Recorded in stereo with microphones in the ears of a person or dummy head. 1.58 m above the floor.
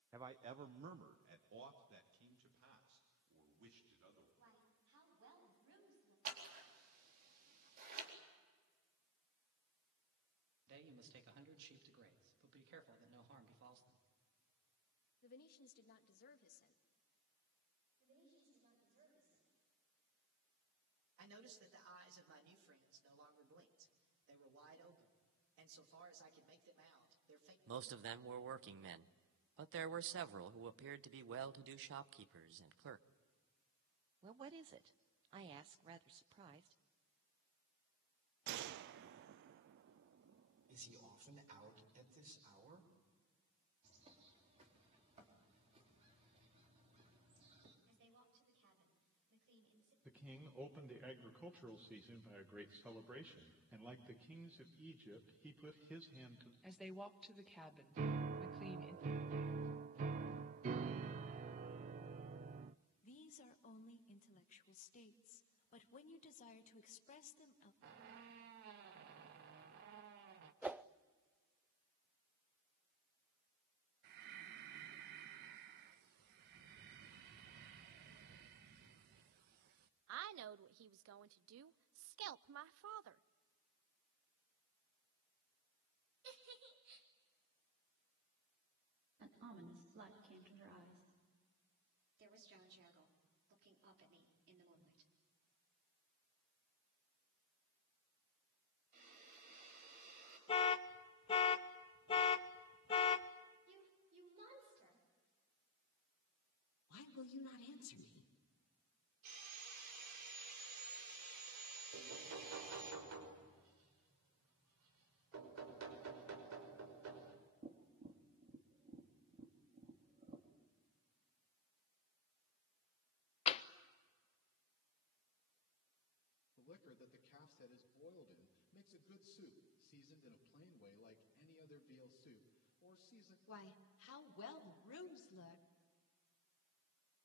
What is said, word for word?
Have I ever murmured at aught that came to pass, or wished it otherwise? Why, how well Bruce looks. Today you must take a hundred sheep to graze, but be careful that no harm befalls them. The Venetians did not deserve his sin. The Venetians did not deserve his sin. I noticed that the eyes of my new friends no longer blinked. They were wide open, and so far as I could make them out, their faint... Most of them were working men, but there were several who appeared to be well-to-do shopkeepers and clerks. Well, what is it? I asked, rather surprised. Is he often out at this hour? As they walked to the cabin, McLean insisted... The king opened the agricultural season by a great celebration, and like the kings of Egypt, he put his hand to... As they walked to the cabin, McLean... These are only intellectual states, but when you desire to express them... I knowed what he was going to do. Scalp my father. An ominous light came to her eyes. There was John Jago, looking up at me in the moonlight. You, you monster! Why will you not answer me? The liquor that the calf's head is boiled in makes a good soup, seasoned in a plain way like any other veal soup, or seasoned... Why, how well the rooms look!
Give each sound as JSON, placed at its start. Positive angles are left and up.
{"t": 0.1, "sound": "a man speaking", "side_deg": -15, "distance_m": 0.7}
{"t": 4.4, "sound": "a woman speaking", "side_deg": -75, "distance_m": 8.5}
{"t": 6.2, "sound": "scissors", "side_deg": -50, "distance_m": 4.0}
{"t": 10.7, "sound": "a man speaking", "side_deg": -65, "distance_m": 2.5}
{"t": 15.2, "sound": "a woman speaking", "side_deg": 55, "distance_m": 1.8}
{"t": 18.0, "sound": "a woman speaking", "side_deg": -50, "distance_m": 8.0}
{"t": 21.2, "sound": "a man speaking", "side_deg": -75, "distance_m": 3.5}
{"t": 27.7, "sound": "a man speaking", "side_deg": -60, "distance_m": 0.9}
{"t": 34.2, "sound": "a woman speaking", "side_deg": -25, "distance_m": 0.5}
{"t": 38.5, "sound": "a gunshot", "side_deg": -60, "distance_m": 0.5}
{"t": 40.7, "sound": "a man speaking", "side_deg": -40, "distance_m": 5.0}
{"t": 43.8, "sound": "a bird", "side_deg": -35, "distance_m": 3.5}
{"t": 47.9, "sound": "a woman speaking", "side_deg": -65, "distance_m": 6.5}
{"t": 50.0, "sound": "a man speaking", "side_deg": -5, "distance_m": 1.7}
{"t": 56.6, "sound": "a woman speaking", "side_deg": 0, "distance_m": 1.8}
{"t": 58.0, "sound": "a piano", "side_deg": -40, "distance_m": 0.5}
{"t": 63.0, "sound": "a woman speaking", "side_deg": 40, "distance_m": 1.6}
{"t": 67.8, "sound": "a squeak", "side_deg": -45, "distance_m": 1.2}
{"t": 70.6, "sound": "a whoosh", "side_deg": -5, "distance_m": 0.5}
{"t": 74.0, "sound": "breathing", "side_deg": -55, "distance_m": 1.1}
{"t": 80.1, "sound": "a woman speaking", "side_deg": -75, "distance_m": 0.6}
{"t": 86.2, "sound": "a giggle", "side_deg": -60, "distance_m": 2.5}
{"t": 89.2, "sound": "a woman speaking", "side_deg": -50, "distance_m": 3.5}
{"t": 92.2, "sound": "a woman speaking", "side_deg": -55, "distance_m": 4.5}
{"t": 98.9, "sound": "breathing", "side_deg": -45, "distance_m": 5.5}
{"t": 100.5, "sound": "an alarm", "side_deg": 30, "distance_m": 0.9}
{"t": 103.7, "sound": "a woman speaking", "side_deg": -35, "distance_m": 7.0}
{"t": 106.9, "sound": "a woman speaking", "side_deg": 85, "distance_m": 1.8}
{"t": 109.2, "sound": "sawing", "side_deg": -50, "distance_m": 4.0}
{"t": 111.9, "sound": "knocking", "side_deg": -85, "distance_m": 5.5}
{"t": 117.6, "sound": "tapping", "side_deg": -40, "distance_m": 2.0}
{"t": 123.5, "sound": "tapping", "side_deg": 35, "distance_m": 0.7}
{"t": 126.6, "sound": "a man speaking", "side_deg": 50, "distance_m": 2.0}
{"t": 133.5, "sound": "a woman speaking", "side_deg": 75, "distance_m": 1.8}